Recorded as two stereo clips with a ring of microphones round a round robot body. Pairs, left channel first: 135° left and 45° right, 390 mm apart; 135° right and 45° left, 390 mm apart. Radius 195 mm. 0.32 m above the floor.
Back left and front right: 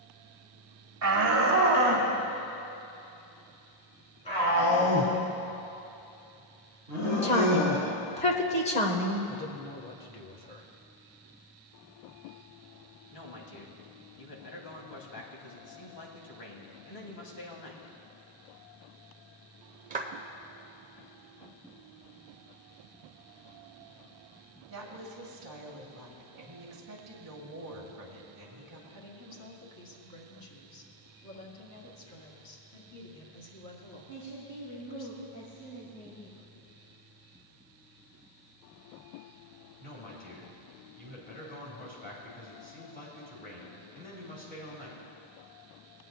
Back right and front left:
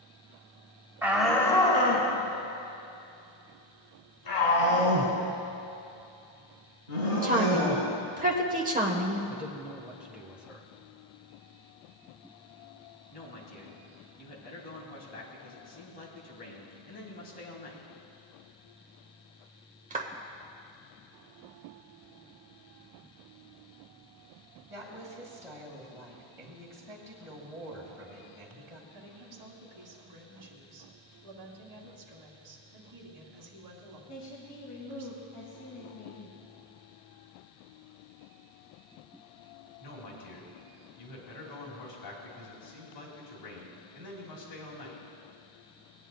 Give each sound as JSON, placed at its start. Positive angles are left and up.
{"t": 1.0, "sound": "a shout", "azimuth_deg": -35, "distance_m": 1.8}
{"t": 7.2, "sound": "a woman speaking", "azimuth_deg": 85, "distance_m": 0.9}
{"t": 9.3, "sound": "a man speaking", "azimuth_deg": 125, "distance_m": 1.0}
{"t": 13.1, "sound": "a man speaking", "azimuth_deg": 160, "distance_m": 2.0}
{"t": 19.9, "sound": "a clap", "azimuth_deg": 0, "distance_m": 0.8}
{"t": 24.7, "sound": "a woman speaking", "azimuth_deg": -35, "distance_m": 1.8}
{"t": 28.9, "sound": "a woman speaking", "azimuth_deg": 85, "distance_m": 2.0}
{"t": 34.1, "sound": "a woman speaking", "azimuth_deg": -170, "distance_m": 1.6}
{"t": 39.8, "sound": "a man speaking", "azimuth_deg": -160, "distance_m": 3.5}